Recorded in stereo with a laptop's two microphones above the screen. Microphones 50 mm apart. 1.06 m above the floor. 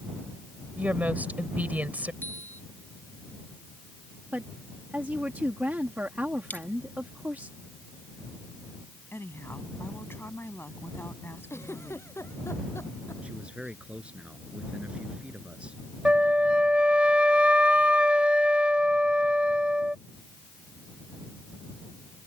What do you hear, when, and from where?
0.8 s a woman speaking: 35° right (ahead or behind)
2.2 s a bicycle bell: 45° left (ahead or behind)
4.3 s a woman speaking: 35° right (ahead or behind)
6.5 s a dropped coin: 40° left (ahead or behind)
9.1 s a woman speaking: 55° left (ahead or behind)
11.5 s a giggle: 65° left (ahead or behind)
13.2 s a man speaking: 25° right (ahead or behind)
16.1 s a flute: 25° right (ahead or behind)